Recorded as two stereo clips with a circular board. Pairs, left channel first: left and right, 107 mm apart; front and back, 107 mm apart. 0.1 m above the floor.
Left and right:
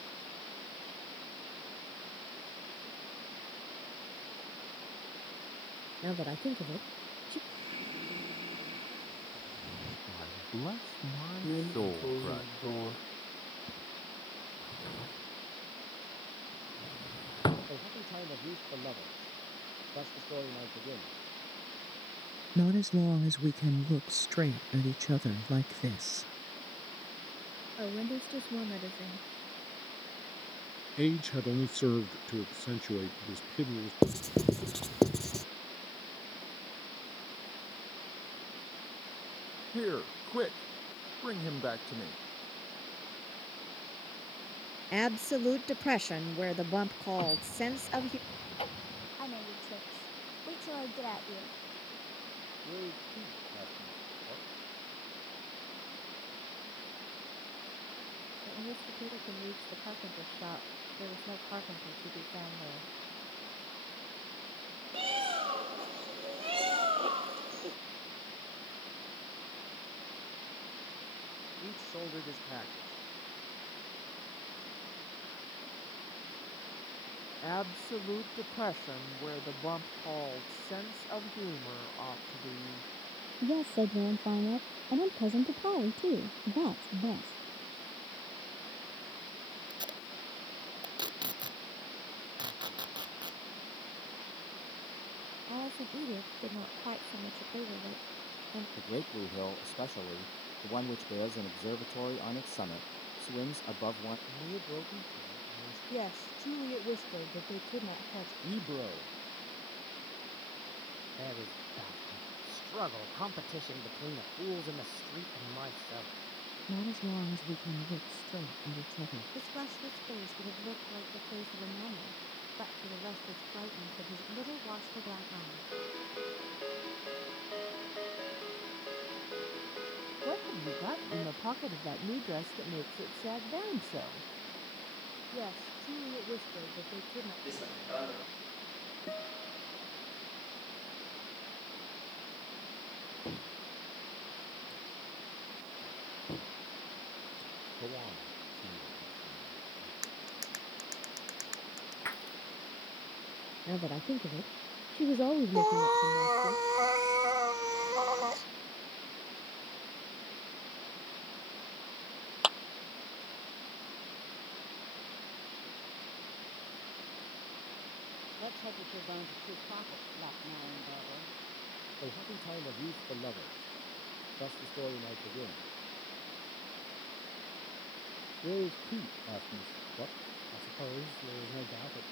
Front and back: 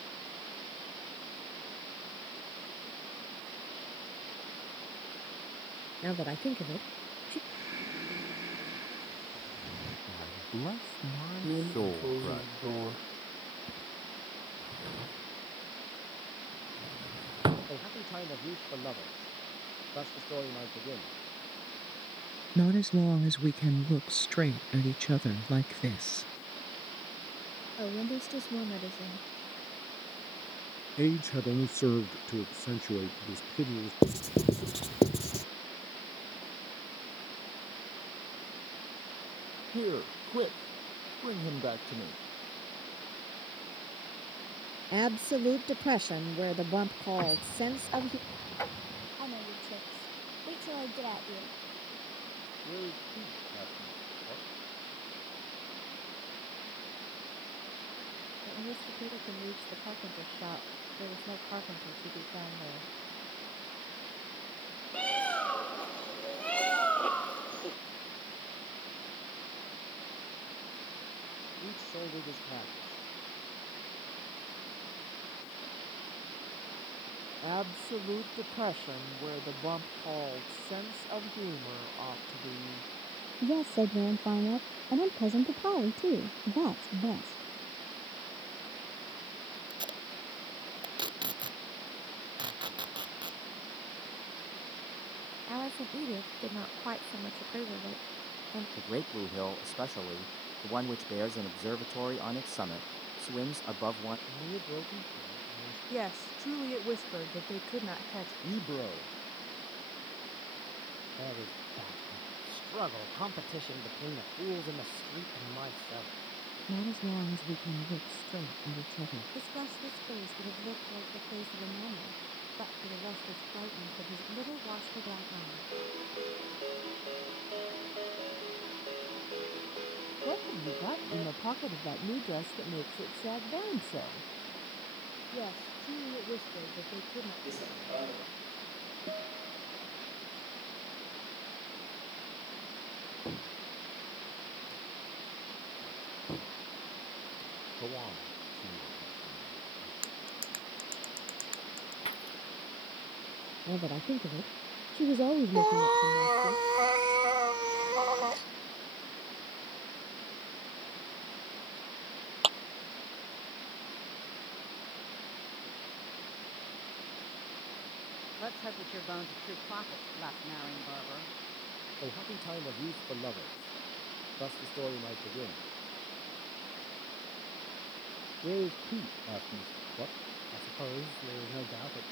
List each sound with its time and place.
6.0 s a woman speaking: 65° right
7.5 s breathing: 120° right
10.1 s a man speaking: 40° left
11.4 s a drawer: 135° left
17.7 s a man speaking: 90° right
22.6 s a woman speaking: 75° right
27.8 s a woman speaking: 25° right
31.0 s a man speaking: 15° left
34.0 s writing: 5° left
39.7 s a man speaking: 175° left
44.9 s a woman speaking: 175° left
47.2 s a squeak: 65° left
49.2 s a woman speaking: 150° left
52.6 s a man speaking: 50° right
58.5 s a woman speaking: 140° right
64.9 s a bird: 75° right
71.6 s a man speaking: straight ahead
77.4 s a woman speaking: 145° left
83.4 s a woman speaking: 120° right
89.7 s tape being pulled: 135° right
95.5 s a woman speaking: 105° right
98.8 s a man speaking: 95° left
104.3 s a man speaking: 40° left
105.9 s a woman speaking: 90° left
108.4 s a man speaking: 50° right
111.2 s a man speaking: 140° right
116.7 s a woman speaking: 45° left
119.3 s a woman speaking: 145° right
125.7 s a ringtone: 175° right
130.2 s a woman speaking: 35° right
135.3 s a woman speaking: 25° right
137.4 s running footsteps: 175° right
139.1 s a guitar: 155° left
143.2 s a cupboard door: 55° left
147.8 s a man speaking: 85° right
150.0 s cutlery clinking: 145° right
152.1 s breaking glass: 20° left
153.7 s a woman speaking: 165° left
155.6 s a cat meowing: 140° right
162.4 s a clap: 170° right
168.4 s a woman speaking: 85° right
172.0 s a man speaking: 90° left
178.4 s a man speaking: 130° left
180.5 s a man speaking: 70° left